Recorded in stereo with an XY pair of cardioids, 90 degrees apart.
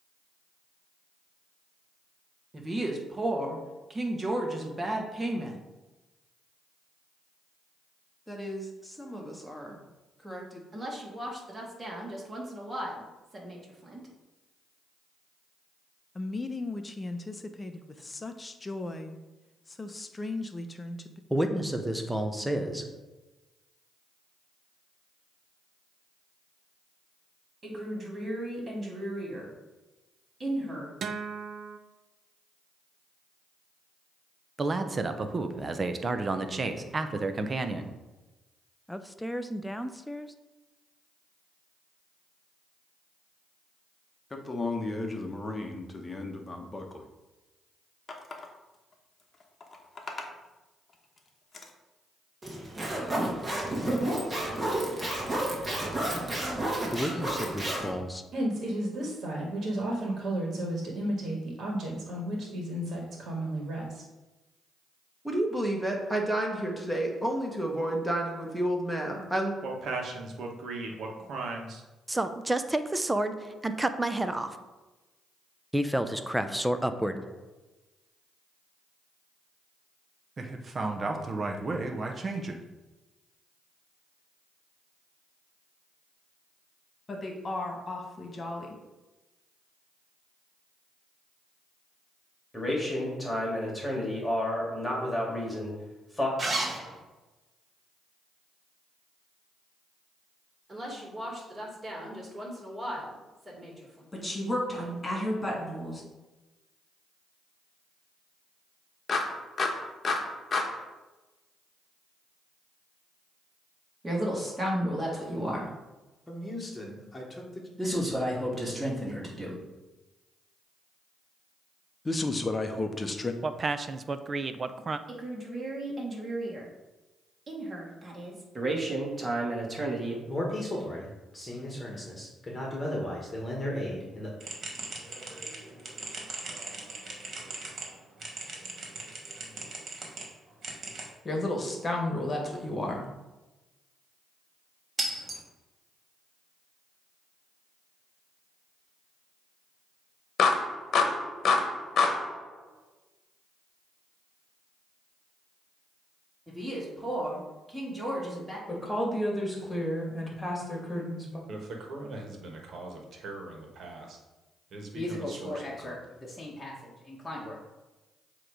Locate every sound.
2.5 s a woman speaking: 25° right, 1.5 m
8.3 s a woman speaking: 5° left, 1.7 m
10.7 s a woman speaking: 25° right, 2 m
16.1 s a woman speaking: 25° left, 0.8 m
21.3 s a man speaking: 5° right, 0.9 m
27.6 s a woman speaking: 30° right, 3 m
31.0 s a guitar: 55° right, 0.5 m
34.6 s a man speaking: 35° right, 0.7 m
38.9 s a woman speaking: 5° left, 0.5 m
44.3 s a man speaking: 20° left, 1.2 m
48.1 s a running tap: 40° left, 1.0 m
52.4 s a zipper: 25° right, 1.7 m
56.9 s a man speaking: 10° left, 0.7 m
58.3 s a woman speaking: 55° right, 1.7 m
65.2 s a woman speaking: 5° right, 1.6 m
69.6 s a man speaking: 65° right, 1.4 m
72.1 s a woman speaking: 15° right, 0.6 m
75.7 s a man speaking: 5° right, 0.6 m
80.4 s a man speaking: 40° right, 1.0 m
87.1 s a woman speaking: 35° left, 1.7 m
92.5 s a man speaking: 15° left, 2.5 m
96.4 s a zipper: 25° right, 1.4 m
100.7 s a woman speaking: 20° right, 3 m
104.1 s a woman speaking: 20° left, 3 m
109.1 s a clap: 45° left, 1.1 m
114.0 s a woman speaking: 20° right, 2 m
116.3 s a man speaking: 20° left, 1.6 m
117.8 s a man speaking: 10° right, 2.5 m
122.0 s a man speaking: 25° left, 0.9 m
123.4 s a man speaking: 35° right, 0.5 m
125.1 s a woman speaking: 30° right, 2.0 m
128.6 s a man speaking: 25° right, 1.9 m
130.3 s a man speaking: 25° left, 1.6 m
134.4 s a bell: 55° right, 1.9 m
141.2 s a woman speaking: 35° left, 1.5 m
145.0 s breaking glass: 25° right, 1.6 m
150.4 s a clap: 65° left, 1.1 m
156.5 s a woman speaking: 10° right, 3 m
158.7 s a woman speaking: 10° left, 2.5 m
161.5 s a man speaking: 60° right, 1.7 m
164.9 s a woman speaking: 15° left, 1.4 m